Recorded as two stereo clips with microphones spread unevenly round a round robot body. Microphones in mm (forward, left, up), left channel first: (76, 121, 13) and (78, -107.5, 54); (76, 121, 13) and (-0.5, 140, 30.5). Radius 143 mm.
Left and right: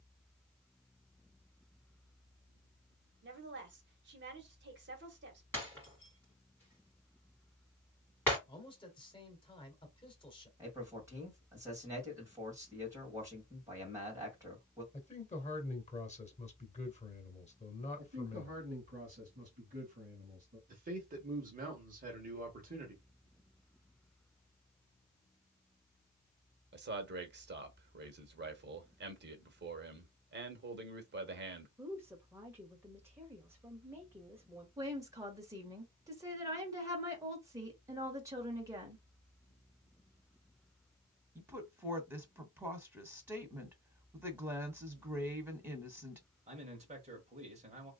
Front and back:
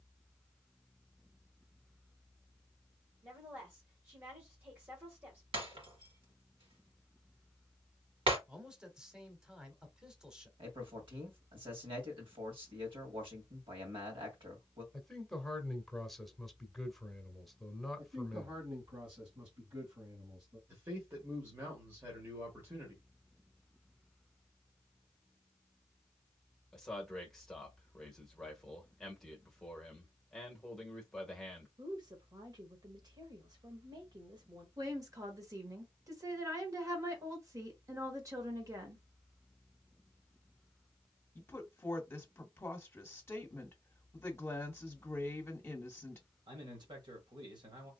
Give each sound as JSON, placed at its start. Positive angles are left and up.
{"t": 3.2, "sound": "a woman speaking", "azimuth_deg": -115, "distance_m": 1.7}
{"t": 5.5, "sound": "breaking glass", "azimuth_deg": 170, "distance_m": 1.8}
{"t": 8.5, "sound": "a man speaking", "azimuth_deg": 70, "distance_m": 1.7}
{"t": 10.6, "sound": "a man speaking", "azimuth_deg": -175, "distance_m": 1.8}
{"t": 14.9, "sound": "a man speaking", "azimuth_deg": 60, "distance_m": 1.6}
{"t": 18.0, "sound": "a man speaking", "azimuth_deg": -155, "distance_m": 2.0}
{"t": 20.7, "sound": "a man speaking", "azimuth_deg": -130, "distance_m": 1.2}
{"t": 26.7, "sound": "a man speaking", "azimuth_deg": -75, "distance_m": 1.2}
{"t": 31.8, "sound": "a woman speaking", "azimuth_deg": 180, "distance_m": 1.3}
{"t": 34.8, "sound": "a woman speaking", "azimuth_deg": -175, "distance_m": 1.3}
{"t": 41.4, "sound": "a woman speaking", "azimuth_deg": 0, "distance_m": 1.1}
{"t": 46.5, "sound": "a man speaking", "azimuth_deg": -160, "distance_m": 1.3}